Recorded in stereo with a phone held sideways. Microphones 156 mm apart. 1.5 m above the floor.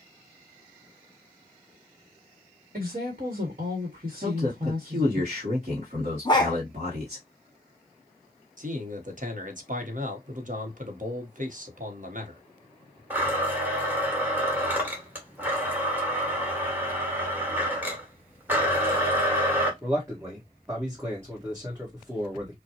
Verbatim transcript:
Examples of all the preceding classes... Felt a peculiar shrinking from those pallid bodies. Seeing that the tanner had spied him out, Little John put a bold face upon the matter. Reluctantly, Bobby's glance went to the center of the floor where the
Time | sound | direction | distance
2.7 | a woman speaking | 50° right (ahead or behind) | 1.4 m
4.2 | a man speaking | 45° right (ahead or behind) | 1.1 m
6.2 | a dog barking | 25° left (ahead or behind) | 1.0 m
8.6 | a man speaking | 55° right (ahead or behind) | 1.0 m
13.1 | a blender | 10° right (ahead or behind) | 1.6 m
19.8 | a man speaking | 15° right (ahead or behind) | 1.4 m